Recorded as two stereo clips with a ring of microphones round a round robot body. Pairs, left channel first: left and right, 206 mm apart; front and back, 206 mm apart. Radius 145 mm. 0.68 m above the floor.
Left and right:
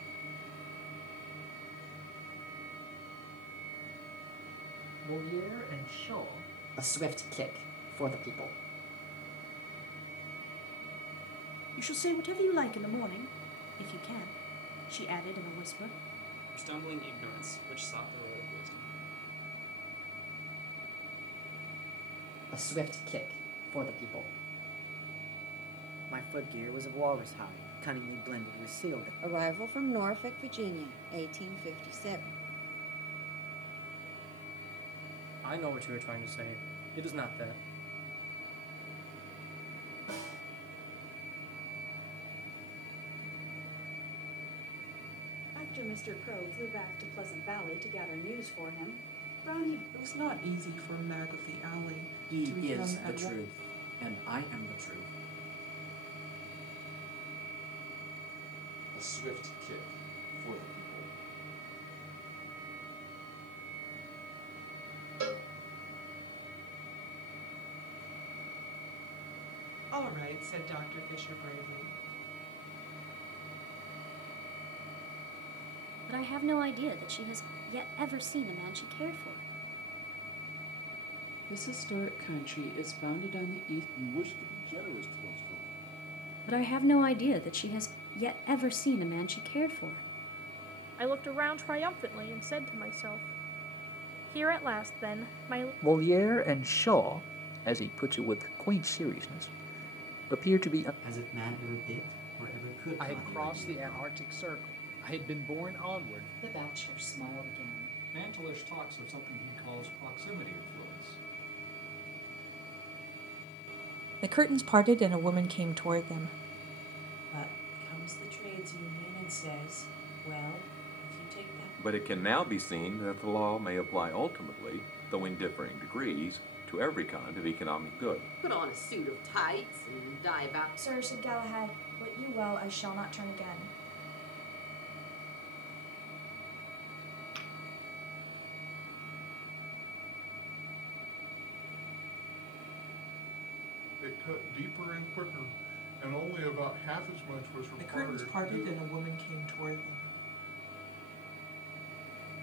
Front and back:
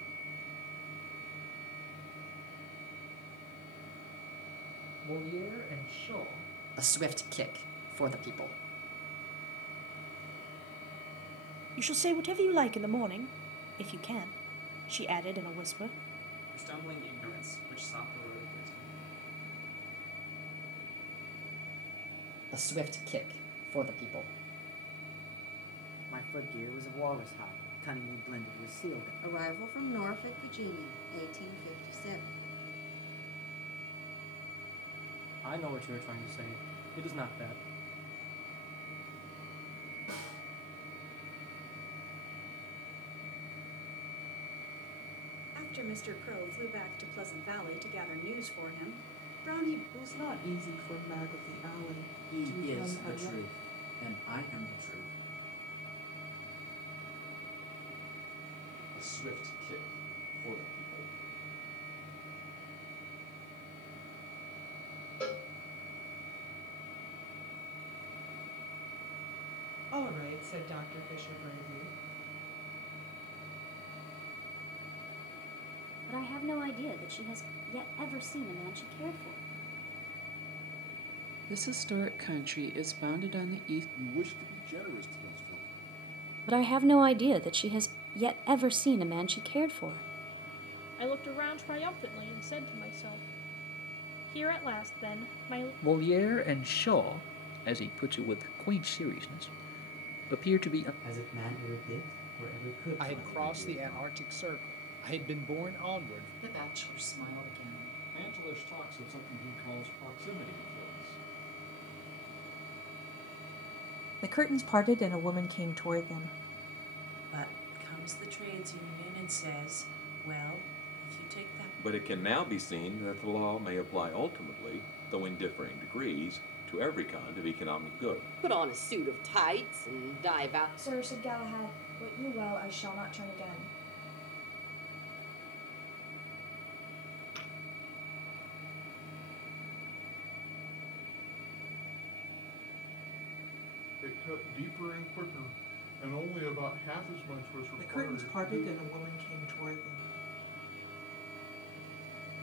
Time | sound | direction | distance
5.0 | a man speaking | 120° right | 3 m
6.8 | a man speaking | 170° right | 1.2 m
11.8 | a woman speaking | 125° left | 0.9 m
16.5 | a man speaking | 40° right | 3 m
22.5 | a man speaking | 170° left | 1.3 m
26.1 | a man speaking | 55° right | 1.1 m
29.2 | a woman speaking | 35° right | 1.1 m
35.4 | a man speaking | 95° right | 1.4 m
40.1 | a snare drum | 140° right | 5 m
45.5 | a woman speaking | 175° left | 2.5 m
49.9 | a woman speaking | 75° right | 2 m
52.3 | a man speaking | 55° right | 1.9 m
58.9 | a man speaking | 90° right | 4 m
65.2 | a cowbell | 85° right | 3 m
69.9 | a woman speaking | 110° right | 3 m
76.1 | a woman speaking | 80° right | 1.1 m
81.5 | a woman speaking | 145° left | 1.0 m
84.0 | a man speaking | 155° right | 1.3 m
86.5 | a woman speaking | 120° left | 0.8 m
91.0 | a woman speaking | 20° right | 0.6 m
95.8 | a man speaking | 15° left | 0.6 m
101.0 | a man speaking | 100° right | 3.5 m
103.0 | a man speaking | 170° right | 0.5 m
106.4 | a woman speaking | 155° right | 3 m
108.1 | a man speaking | 75° right | 4 m
114.2 | a woman speaking | 55° right | 0.6 m
117.3 | a woman speaking | 160° left | 2 m
121.8 | a man speaking | 15° left | 1.2 m
128.4 | a woman speaking | 125° left | 1.3 m
130.8 | a woman speaking | 75° right | 3 m
137.3 | tapping | 120° right | 6 m
144.0 | a man speaking | 85° right | 3 m
147.8 | a woman speaking | 80° right | 5 m